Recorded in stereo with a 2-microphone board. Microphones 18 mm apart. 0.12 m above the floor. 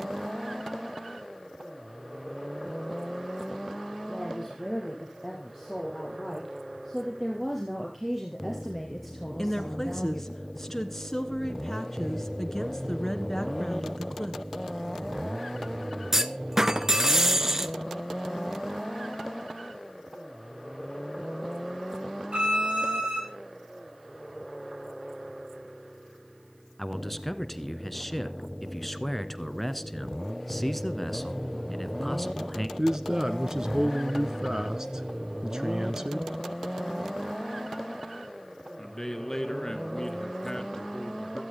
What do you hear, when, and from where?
4.1 s a woman speaking: 10° right (ahead or behind), 5 m; by 10.3 s 20° left (ahead or behind), 2 m
9.4 s a woman speaking: 20° left (ahead or behind), 1.8 m
16.1 s a clunk: 15° right (ahead or behind), 0.8 m
22.3 s a violin: 80° right, 3 m
26.8 s a man speaking: 15° left (ahead or behind), 1.1 m
32.8 s a man speaking: 25° right (ahead or behind), 1.2 m
38.8 s a man speaking: 30° left (ahead or behind), 1.9 m